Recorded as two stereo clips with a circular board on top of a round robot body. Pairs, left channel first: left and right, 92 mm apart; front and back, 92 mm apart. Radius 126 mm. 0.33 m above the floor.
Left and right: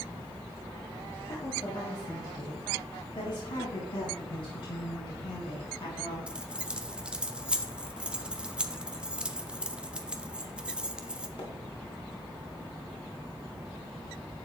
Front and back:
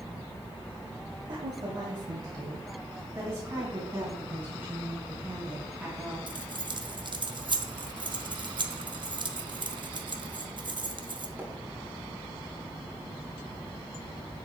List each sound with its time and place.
1.3 s a woman speaking: 145° left, 2.5 m; by 6.2 s 105° left, 4.5 m
6.3 s keys jangling: 165° right, 1.1 m
11.4 s a splash: 115° left, 3.5 m